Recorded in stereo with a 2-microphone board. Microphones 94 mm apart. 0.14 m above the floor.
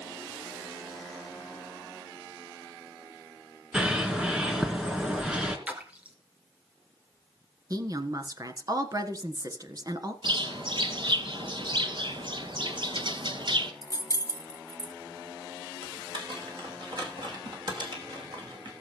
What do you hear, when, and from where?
3.7 s a bird: 10° right (ahead or behind), 2 m
5.7 s a splash: 15° right (ahead or behind), 1.6 m
7.7 s a woman speaking: 40° right (ahead or behind), 1.6 m
10.2 s a bird: 55° right (ahead or behind), 1.8 m
13.8 s keys jangling: 35° left (ahead or behind), 1.3 m
15.8 s typing on a keyboard: 50° right (ahead or behind), 3 m